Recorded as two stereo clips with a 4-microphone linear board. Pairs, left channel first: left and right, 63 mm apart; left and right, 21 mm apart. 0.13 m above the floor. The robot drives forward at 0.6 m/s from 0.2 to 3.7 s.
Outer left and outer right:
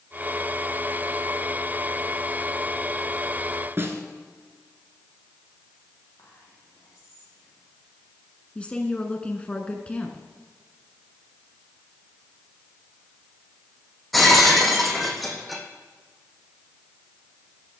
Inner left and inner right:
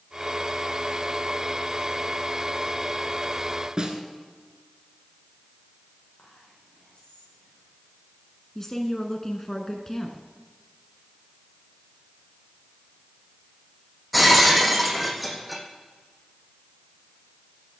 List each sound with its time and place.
3.8 s a snare drum: 40° right (ahead or behind), 1.3 m
6.2 s whispering: 75° left (ahead or behind), 4 m
8.6 s a woman speaking: 20° left (ahead or behind), 1.0 m
14.1 s breaking glass: centre (ahead or behind), 1.7 m